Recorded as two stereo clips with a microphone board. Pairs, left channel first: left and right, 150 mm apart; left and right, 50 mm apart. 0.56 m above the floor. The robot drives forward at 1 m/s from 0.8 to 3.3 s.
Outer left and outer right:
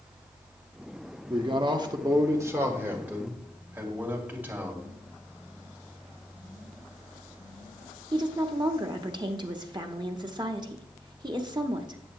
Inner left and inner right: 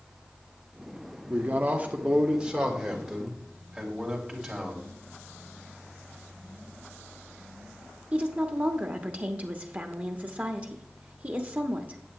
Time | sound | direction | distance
1.3 | a man speaking | 30° right (ahead or behind) | 0.8 m
8.1 | a woman speaking | 30° right (ahead or behind) | 0.8 m